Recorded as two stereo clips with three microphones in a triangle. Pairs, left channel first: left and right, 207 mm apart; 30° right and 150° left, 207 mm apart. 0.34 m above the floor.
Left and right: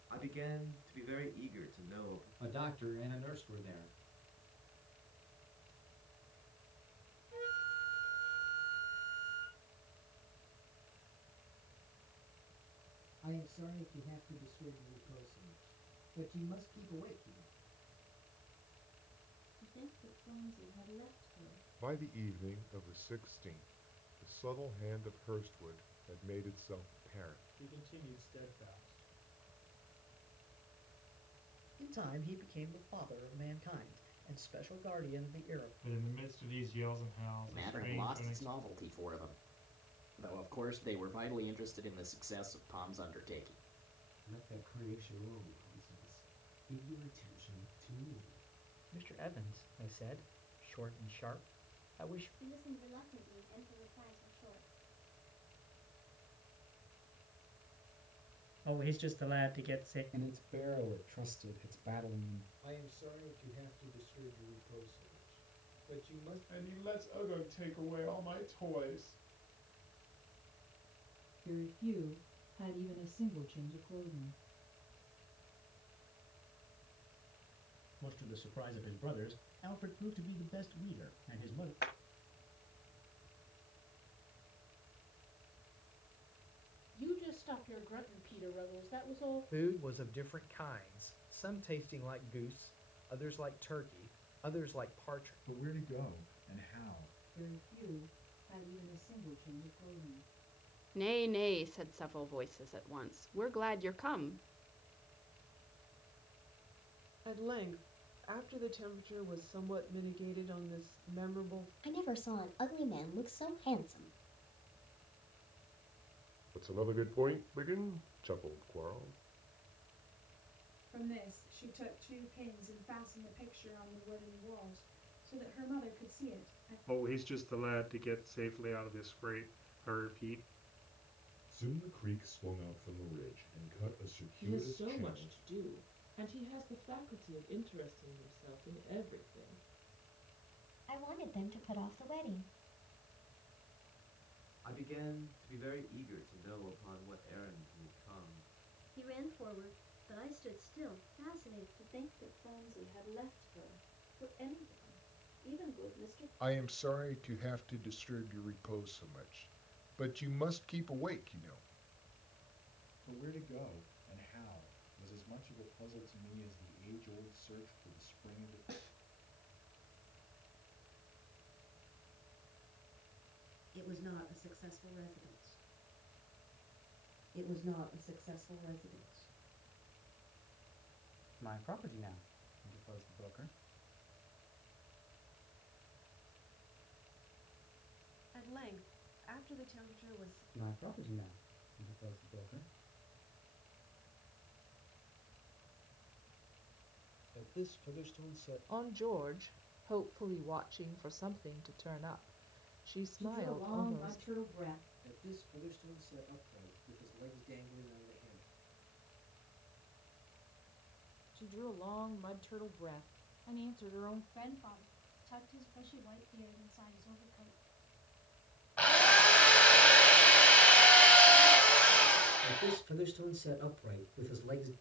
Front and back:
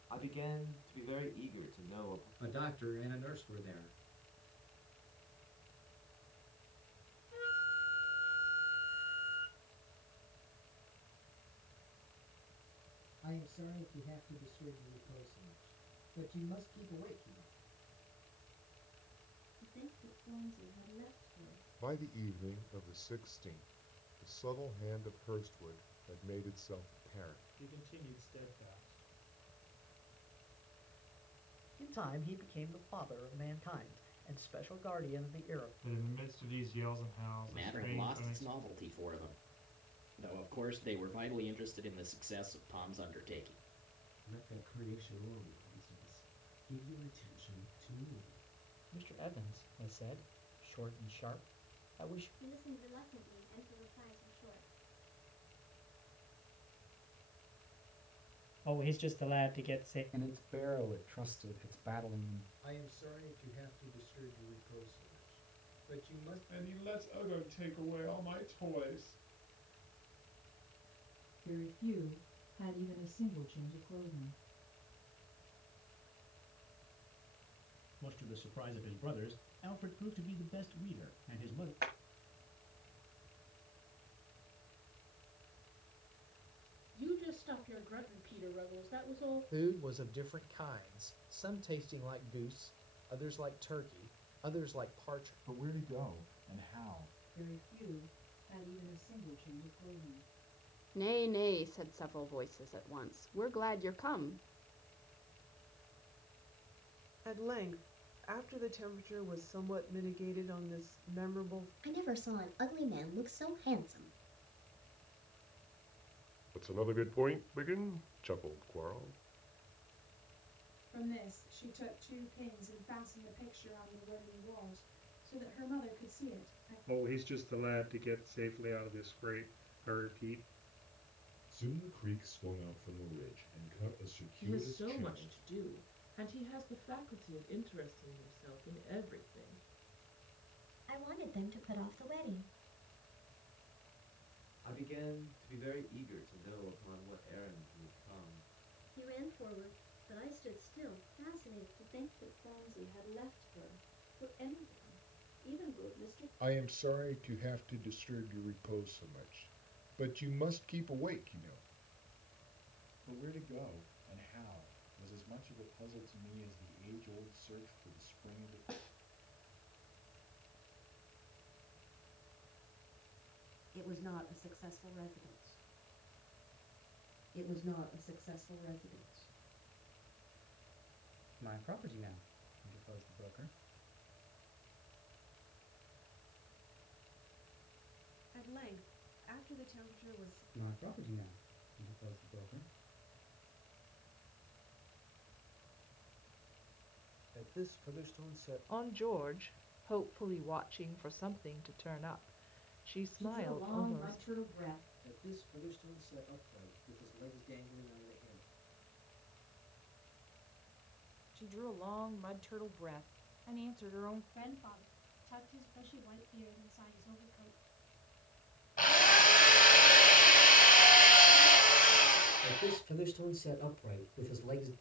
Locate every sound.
0.1 s a man speaking: 90° right, 3 m
2.4 s a man speaking: 30° right, 4.5 m
7.3 s a flute: 40° right, 4 m
13.2 s a man speaking: 20° right, 9.5 m
19.6 s a woman speaking: 20° left, 6.5 m
21.8 s a man speaking: 30° right, 0.9 m
27.6 s a man speaking: 25° left, 5 m
31.8 s a man speaking: 110° right, 1.7 m
35.8 s a man speaking: 30° left, 4 m
37.5 s a man speaking: 165° right, 3 m
44.2 s a woman speaking: 10° right, 5.5 m
48.9 s a man speaking: 10° left, 1.6 m
52.4 s a woman speaking: 15° right, 7.5 m
58.6 s a man speaking: 80° right, 1.8 m
60.1 s a man speaking: 130° right, 2 m
62.6 s a man speaking: 30° right, 5.5 m
66.5 s a man speaking: 15° left, 7 m
71.5 s a woman speaking: 5° right, 8.5 m
78.0 s a man speaking: 25° left, 2.0 m
81.8 s a clap: 120° left, 1.8 m
87.0 s a woman speaking: 145° left, 2.5 m
89.5 s a man speaking: 155° left, 1.1 m
95.5 s a man speaking: 85° left, 2 m
97.3 s a woman speaking: 15° left, 7 m
101.0 s a woman speaking: 5° right, 0.8 m
107.2 s a woman speaking: 145° right, 1.6 m
111.8 s a woman speaking: 150° left, 2 m
116.5 s a man speaking: 115° right, 1.1 m
120.9 s a woman speaking: 10° right, 7 m
126.9 s a man speaking: straight behind, 2.5 m
131.5 s a man speaking: 10° left, 6.5 m
134.4 s a woman speaking: 30° right, 4.5 m
140.9 s a woman speaking: 145° left, 3 m
144.6 s a man speaking: 15° left, 5.5 m
149.0 s a woman speaking: 5° right, 4.5 m
151.8 s a woman speaking: 10° left, 6 m
156.4 s a man speaking: straight behind, 1.2 m
163.1 s a man speaking: 120° left, 1.9 m
168.7 s a snare drum: 115° right, 2.5 m
173.7 s a woman speaking: 110° right, 4 m
177.3 s a woman speaking: 50° right, 2.5 m
181.4 s a man speaking: 165° left, 2 m
188.3 s a woman speaking: 5° left, 2 m
190.5 s a man speaking: 25° left, 5.5 m
197.3 s a man speaking: 80° left, 1.3 m
198.7 s a woman speaking: 100° right, 0.8 m
203.2 s a woman speaking: 20° right, 6.5 m
205.0 s a man speaking: 55° right, 4 m
211.3 s a woman speaking: 65° left, 0.9 m
214.3 s a woman speaking: 25° left, 3.5 m
218.8 s a drill: 10° left, 2.5 m
222.4 s a man speaking: 70° right, 3.5 m